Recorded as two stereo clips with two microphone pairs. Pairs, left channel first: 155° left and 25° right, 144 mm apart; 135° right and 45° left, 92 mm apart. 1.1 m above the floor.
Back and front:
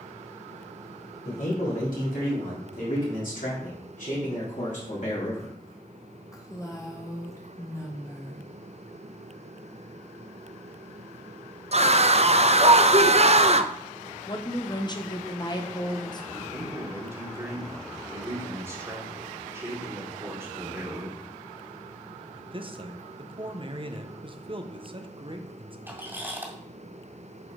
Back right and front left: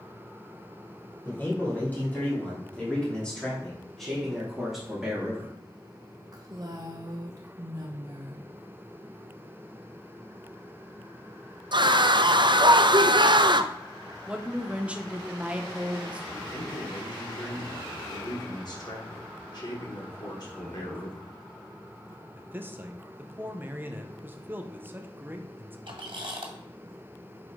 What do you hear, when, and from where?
1.2 s a man speaking: 155° left, 3.5 m; by 5.5 s 120° left, 2.5 m
6.3 s a woman speaking: 90° left, 0.9 m
11.7 s a scream: 15° left, 0.6 m
14.3 s a woman speaking: 115° left, 0.8 m
16.3 s a man speaking: 95° right, 2.5 m
22.4 s a man speaking: 10° right, 0.8 m
25.9 s a squeak: 50° left, 1.9 m